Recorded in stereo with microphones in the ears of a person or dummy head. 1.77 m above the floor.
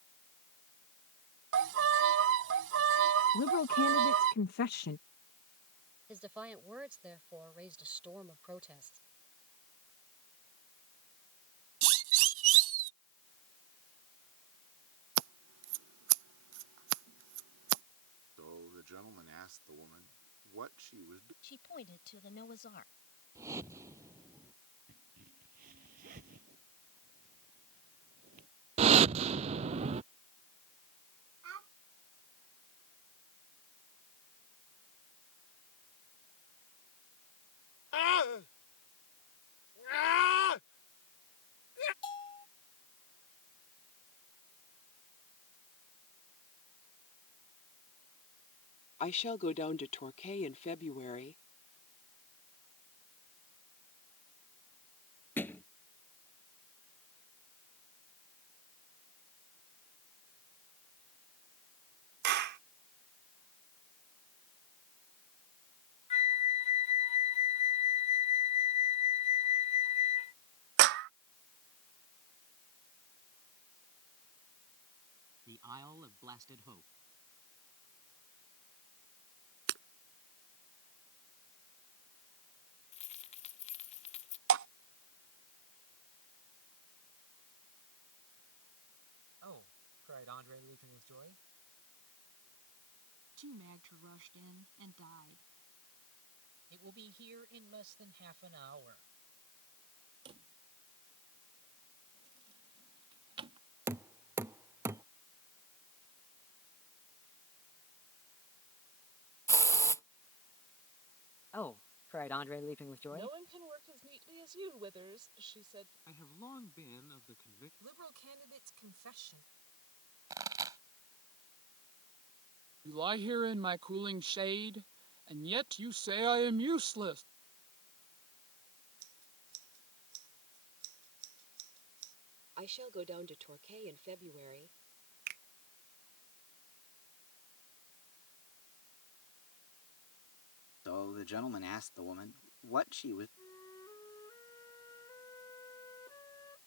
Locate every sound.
1.5 s a violin: 65° right (ahead or behind)
3.3 s a woman speaking: 55° left (ahead or behind)
6.1 s a woman speaking: 10° right (ahead or behind)
11.8 s a siren: 75° right (ahead or behind); by 12.9 s 70° right (ahead or behind)
15.2 s scissors: 65° right (ahead or behind)
18.4 s a man speaking: 70° right (ahead or behind)
21.4 s a woman speaking: 50° left (ahead or behind)
23.4 s a whoosh: 15° right (ahead or behind)
24.9 s a crack: 45° right (ahead or behind)
28.8 s a whoosh: 30° right (ahead or behind)
31.4 s a child speaking: 75° right (ahead or behind)
37.9 s a scream: 70° left (ahead or behind)
42.0 s a bell: 25° left (ahead or behind)
49.0 s a woman speaking: 35° left (ahead or behind)
55.4 s a thud: 10° left (ahead or behind)
62.2 s a clap: 55° right (ahead or behind)
66.1 s a flute: 35° left (ahead or behind)
70.8 s a clap: 55° right (ahead or behind)
75.5 s a man speaking: 20° right (ahead or behind)
79.7 s breaking glass: 45° right (ahead or behind)
82.9 s keys jangling: 35° left (ahead or behind)
84.5 s dripping: 70° right (ahead or behind)
89.4 s a man speaking: 80° right
93.4 s a woman speaking: 70° right (ahead or behind)
96.7 s a man speaking: 55° right (ahead or behind)
100.2 s a drawer: 25° right (ahead or behind)
103.9 s knocking: 15° right (ahead or behind)
109.5 s a hiss: 15° left (ahead or behind)
111.5 s a man speaking: 10° left (ahead or behind)
113.1 s a woman speaking: 25° right (ahead or behind)
116.1 s a man speaking: 15° left (ahead or behind)
117.8 s a woman speaking: 85° right
120.3 s a pop: 20° right (ahead or behind)
122.8 s a woman speaking: 25° right (ahead or behind)
129.0 s scissors: 70° right (ahead or behind)
132.6 s a woman speaking: 35° right (ahead or behind)
135.3 s a finger snap: 50° right (ahead or behind)
140.8 s a man speaking: 80° left
143.4 s a flute: 15° left (ahead or behind)